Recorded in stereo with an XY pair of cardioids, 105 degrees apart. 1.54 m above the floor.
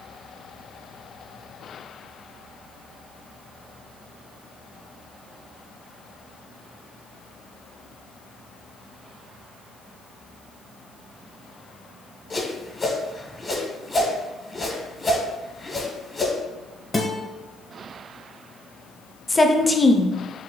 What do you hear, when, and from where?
12.3 s a whoosh: 25° left, 0.9 m
16.9 s a guitar: 25° left, 0.8 m
19.3 s a woman speaking: 15° left, 0.5 m